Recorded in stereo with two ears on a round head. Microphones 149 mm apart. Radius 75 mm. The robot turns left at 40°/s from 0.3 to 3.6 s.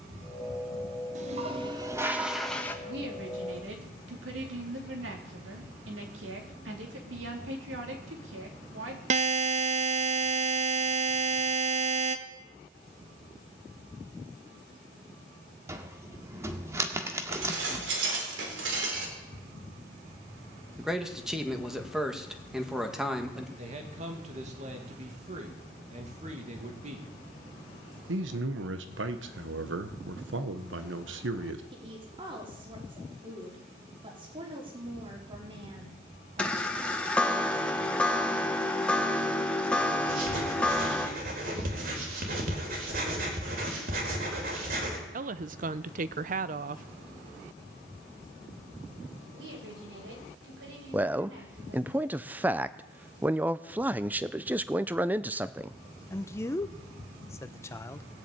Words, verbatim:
We originated to put it in the vernacular, in a kick, and if it be unpatriotic to kick, why... The greatest achievement was at first, and for a time... They had come to this land to be free, and free they would be. These numerous bites, however, were followed by no serious... He eats all sorts of food, but spoils more for man. Ella has gone to take her hat off. Well, in point of fact, when your flying ship is just going to run into something. And you? Said the child.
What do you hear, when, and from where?
1.1 s a toilet flushing: 130° right, 1.4 m; by 2.8 s 165° left, 1.4 m
2.9 s a woman speaking: 60° right, 3.5 m; by 9.0 s 90° right, 3.5 m
9.1 s a buzzer: 45° right (ahead or behind), 1.0 m
15.7 s a cupboard door: 15° right (ahead or behind), 1.5 m
17.3 s dishes clattering: 80° right, 4 m
20.8 s a man speaking: 5° right (ahead or behind), 1.8 m
23.6 s a man speaking: 45° right (ahead or behind), 2.5 m
28.1 s a man speaking: 85° right, 1.3 m
31.7 s a woman speaking: 35° right (ahead or behind), 5 m
36.4 s a chime: 5° left (ahead or behind), 1.6 m
40.1 s writing: 55° right (ahead or behind), 3.5 m
45.1 s a woman speaking: 50° right (ahead or behind), 0.6 m
49.3 s a woman speaking: 85° right, 7 m
50.9 s a man speaking: 10° right (ahead or behind), 0.5 m
56.1 s a man speaking: 15° left (ahead or behind), 0.8 m